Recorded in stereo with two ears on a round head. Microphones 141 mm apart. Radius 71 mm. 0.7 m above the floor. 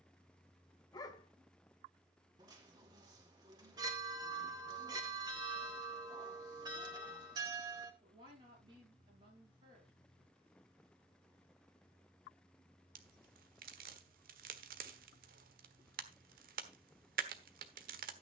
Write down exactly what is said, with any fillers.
Why not be among the first?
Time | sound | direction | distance
0.9 | a dog barking | 30° left (ahead or behind) | 1.4 m
2.4 | a chime | 25° right (ahead or behind) | 2 m
8.0 | a woman speaking | 35° right (ahead or behind) | 10 m
12.9 | a crack | 65° right (ahead or behind) | 1.3 m